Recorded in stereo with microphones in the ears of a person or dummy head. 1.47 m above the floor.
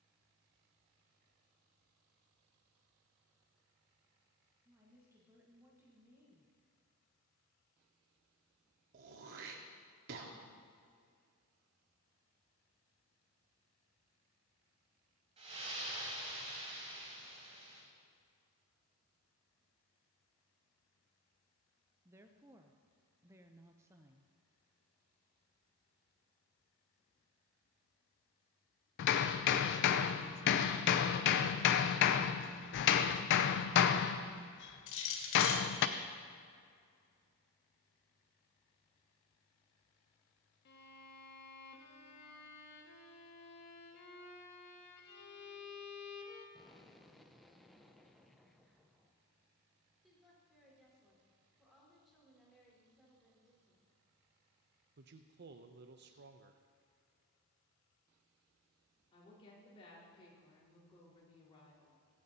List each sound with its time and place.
4.7 s a woman speaking: 10° right (ahead or behind), 1.3 m
8.9 s throat clearing: 40° right (ahead or behind), 1.2 m
15.4 s a splash: 35° right (ahead or behind), 4 m
22.1 s a woman speaking: 15° right (ahead or behind), 0.6 m
29.0 s hammering: 60° left (ahead or behind), 0.6 m
34.9 s keys jangling: 70° left (ahead or behind), 1.7 m
40.6 s a violin: 60° left (ahead or behind), 1.6 m
46.5 s an explosion: centre (ahead or behind), 0.8 m
50.0 s a woman speaking: centre (ahead or behind), 4.5 m
55.0 s a man speaking: 45° right (ahead or behind), 0.6 m
59.1 s a woman speaking: 30° left (ahead or behind), 4.5 m